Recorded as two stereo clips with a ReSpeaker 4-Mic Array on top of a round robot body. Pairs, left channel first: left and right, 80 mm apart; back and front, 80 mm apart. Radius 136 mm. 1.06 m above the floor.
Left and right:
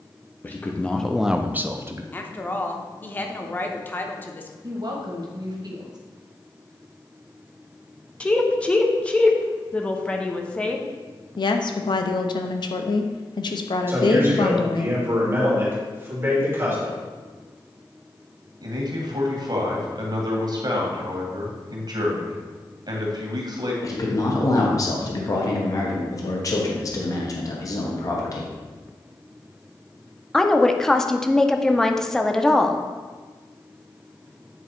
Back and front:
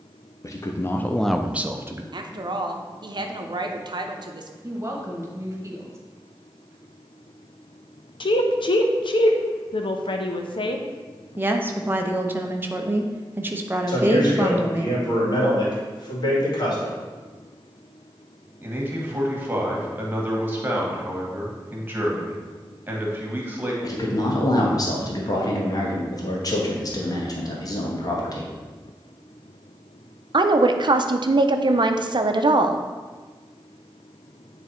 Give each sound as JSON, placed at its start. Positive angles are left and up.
{"t": 0.4, "sound": "a man speaking", "azimuth_deg": 150, "distance_m": 0.9}
{"t": 2.1, "sound": "a woman speaking", "azimuth_deg": 25, "distance_m": 0.8}
{"t": 4.6, "sound": "a woman speaking", "azimuth_deg": -55, "distance_m": 1.4}
{"t": 8.2, "sound": "a woman speaking", "azimuth_deg": 165, "distance_m": 0.7}
{"t": 11.4, "sound": "a woman speaking", "azimuth_deg": 65, "distance_m": 0.7}
{"t": 13.9, "sound": "a man speaking", "azimuth_deg": -150, "distance_m": 2.5}
{"t": 18.6, "sound": "a man speaking", "azimuth_deg": -65, "distance_m": 1.8}
{"t": 23.8, "sound": "a man speaking", "azimuth_deg": 140, "distance_m": 1.2}
{"t": 30.3, "sound": "a woman speaking", "azimuth_deg": 5, "distance_m": 0.6}